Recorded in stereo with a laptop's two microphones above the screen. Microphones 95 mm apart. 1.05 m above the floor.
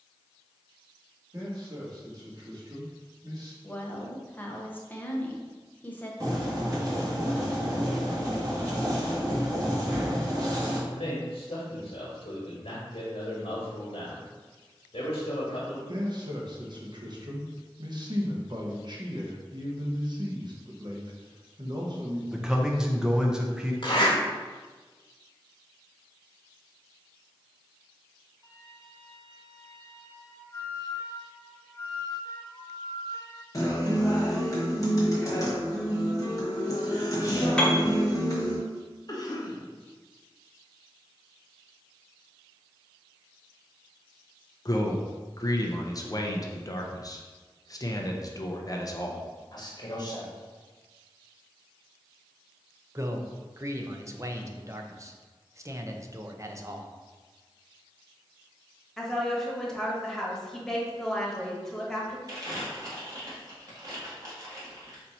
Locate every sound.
1.3 s a man speaking: 45° right (ahead or behind), 1.9 m
3.6 s a woman speaking: 20° left (ahead or behind), 0.6 m
6.2 s boiling: 40° right (ahead or behind), 1.8 m
10.9 s a man speaking: 85° left, 1.3 m
15.9 s a man speaking: 50° right (ahead or behind), 1.1 m
22.3 s a man speaking: 5° right (ahead or behind), 0.7 m
23.8 s a zipper: 60° left (ahead or behind), 1.1 m
28.4 s a flute: 25° left (ahead or behind), 1.1 m
33.5 s a guitar: 35° left (ahead or behind), 1.2 m
37.6 s a piano: 10° left (ahead or behind), 0.9 m
39.1 s a cough: 40° left (ahead or behind), 1.0 m
44.6 s a man speaking: 40° left (ahead or behind), 0.6 m
49.5 s a man speaking: 45° left (ahead or behind), 1.3 m
53.0 s a man speaking: 35° right (ahead or behind), 0.6 m
59.0 s a woman speaking: 5° left (ahead or behind), 1.4 m
62.3 s crumpling: 40° right (ahead or behind), 1.8 m